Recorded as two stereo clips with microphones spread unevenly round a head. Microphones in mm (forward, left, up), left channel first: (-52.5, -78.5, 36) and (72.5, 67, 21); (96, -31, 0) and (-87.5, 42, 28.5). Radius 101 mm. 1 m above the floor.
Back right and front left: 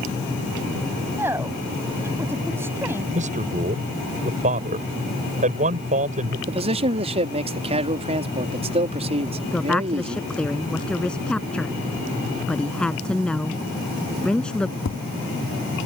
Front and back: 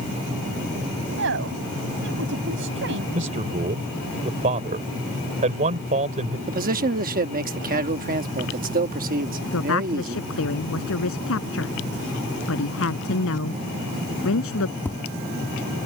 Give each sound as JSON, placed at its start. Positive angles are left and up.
{"t": 1.1, "sound": "a woman speaking", "azimuth_deg": 130}
{"t": 3.1, "sound": "a man speaking", "azimuth_deg": 105}
{"t": 6.5, "sound": "a man speaking", "azimuth_deg": 110}
{"t": 9.5, "sound": "a woman speaking", "azimuth_deg": -45}
{"t": 14.8, "sound": "tapping", "azimuth_deg": -105}